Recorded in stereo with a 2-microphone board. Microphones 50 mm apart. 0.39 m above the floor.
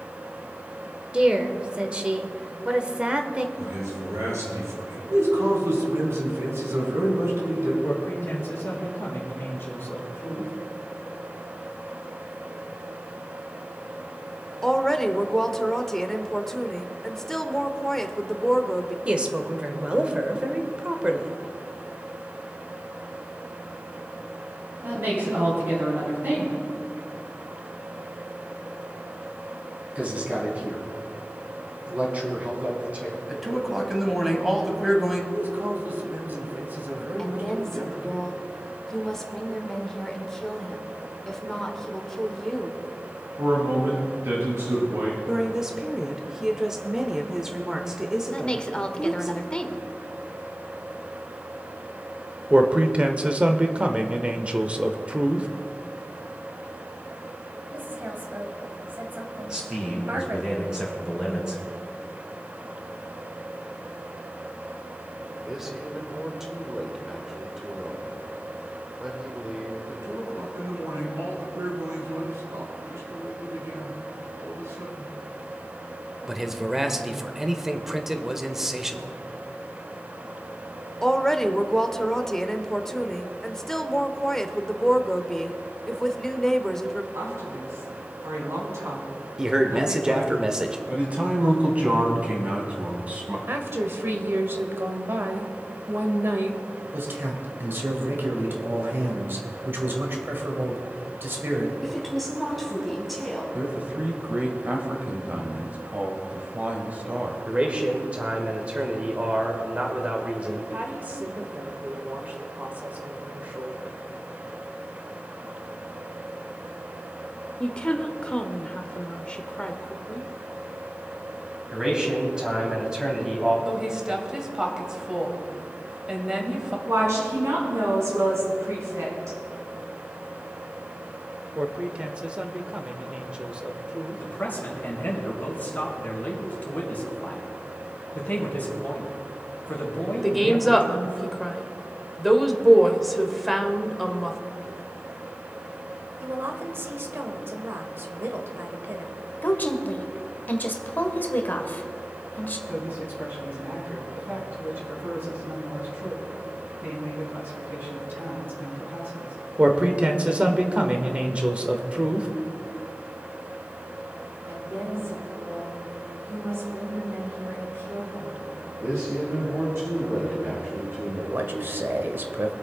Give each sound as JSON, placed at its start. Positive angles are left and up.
{"t": 1.1, "sound": "a woman speaking", "side_deg": -20, "distance_m": 1.1}
{"t": 3.6, "sound": "a man speaking", "side_deg": -80, "distance_m": 5.5}
{"t": 5.1, "sound": "a man speaking", "side_deg": -70, "distance_m": 4.0}
{"t": 7.8, "sound": "a man speaking", "side_deg": 45, "distance_m": 3.5}
{"t": 14.6, "sound": "a woman speaking", "side_deg": 10, "distance_m": 0.8}
{"t": 19.1, "sound": "a woman speaking", "side_deg": -25, "distance_m": 1.2}
{"t": 24.8, "sound": "a woman speaking", "side_deg": -50, "distance_m": 3.5}
{"t": 29.9, "sound": "a man speaking", "side_deg": -30, "distance_m": 3.5}
{"t": 33.3, "sound": "a man speaking", "side_deg": -5, "distance_m": 2.0}
{"t": 35.3, "sound": "a man speaking", "side_deg": -45, "distance_m": 2.5}
{"t": 37.2, "sound": "a woman speaking", "side_deg": 10, "distance_m": 1.3}
{"t": 43.4, "sound": "a man speaking", "side_deg": -75, "distance_m": 3.5}
{"t": 45.3, "sound": "a woman speaking", "side_deg": -10, "distance_m": 0.9}
{"t": 48.3, "sound": "a woman speaking", "side_deg": 20, "distance_m": 0.9}
{"t": 52.5, "sound": "a man speaking", "side_deg": -25, "distance_m": 0.8}
{"t": 57.7, "sound": "a woman speaking", "side_deg": -45, "distance_m": 2.0}
{"t": 59.5, "sound": "a man speaking", "side_deg": -15, "distance_m": 3.5}
{"t": 65.5, "sound": "a man speaking", "side_deg": -10, "distance_m": 1.5}
{"t": 69.9, "sound": "a man speaking", "side_deg": -75, "distance_m": 4.0}
{"t": 76.3, "sound": "a man speaking", "side_deg": -5, "distance_m": 1.0}
{"t": 81.0, "sound": "a woman speaking", "side_deg": 10, "distance_m": 0.8}
{"t": 87.1, "sound": "a woman speaking", "side_deg": -70, "distance_m": 4.0}
{"t": 89.4, "sound": "a man speaking", "side_deg": -15, "distance_m": 0.9}
{"t": 90.9, "sound": "a man speaking", "side_deg": -30, "distance_m": 3.0}
{"t": 93.5, "sound": "a woman speaking", "side_deg": -50, "distance_m": 1.4}
{"t": 96.9, "sound": "a man speaking", "side_deg": -50, "distance_m": 2.0}
{"t": 101.8, "sound": "a woman speaking", "side_deg": 0, "distance_m": 2.0}
{"t": 103.5, "sound": "a man speaking", "side_deg": -35, "distance_m": 1.9}
{"t": 107.5, "sound": "a man speaking", "side_deg": -25, "distance_m": 1.3}
{"t": 110.7, "sound": "a woman speaking", "side_deg": -35, "distance_m": 1.2}
{"t": 117.6, "sound": "a woman speaking", "side_deg": 25, "distance_m": 0.8}
{"t": 121.7, "sound": "a man speaking", "side_deg": -15, "distance_m": 3.0}
{"t": 123.7, "sound": "a woman speaking", "side_deg": -15, "distance_m": 2.0}
{"t": 126.9, "sound": "a woman speaking", "side_deg": -75, "distance_m": 3.5}
{"t": 131.6, "sound": "a man speaking", "side_deg": -20, "distance_m": 0.8}
{"t": 134.2, "sound": "a man speaking", "side_deg": 35, "distance_m": 3.5}
{"t": 140.2, "sound": "a woman speaking", "side_deg": 0, "distance_m": 1.2}
{"t": 146.2, "sound": "a woman speaking", "side_deg": -50, "distance_m": 1.2}
{"t": 149.4, "sound": "a woman speaking", "side_deg": 40, "distance_m": 1.2}
{"t": 152.7, "sound": "a man speaking", "side_deg": -45, "distance_m": 4.5}
{"t": 159.6, "sound": "a man speaking", "side_deg": -25, "distance_m": 1.1}
{"t": 164.5, "sound": "a woman speaking", "side_deg": -65, "distance_m": 5.5}
{"t": 168.8, "sound": "a man speaking", "side_deg": -70, "distance_m": 5.0}
{"t": 171.3, "sound": "a man speaking", "side_deg": -45, "distance_m": 1.3}